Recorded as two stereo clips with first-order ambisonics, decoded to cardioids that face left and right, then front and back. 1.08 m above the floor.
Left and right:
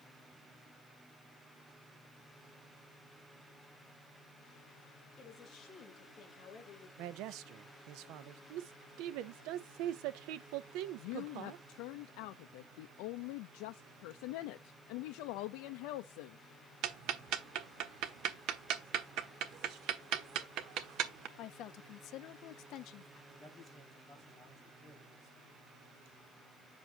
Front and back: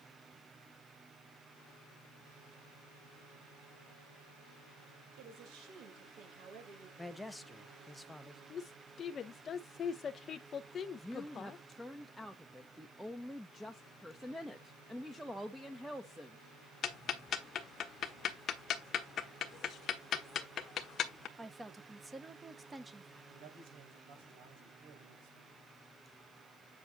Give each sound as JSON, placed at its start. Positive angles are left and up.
{"t": 5.2, "sound": "a woman speaking", "azimuth_deg": 160, "distance_m": 4.5}
{"t": 7.0, "sound": "a man speaking", "azimuth_deg": -85, "distance_m": 0.8}
{"t": 8.5, "sound": "a woman speaking", "azimuth_deg": -65, "distance_m": 0.6}
{"t": 11.0, "sound": "a woman speaking", "azimuth_deg": 90, "distance_m": 0.7}
{"t": 16.8, "sound": "ticking", "azimuth_deg": -55, "distance_m": 1.2}
{"t": 21.4, "sound": "a woman speaking", "azimuth_deg": 105, "distance_m": 0.9}
{"t": 23.3, "sound": "a man speaking", "azimuth_deg": -170, "distance_m": 6.5}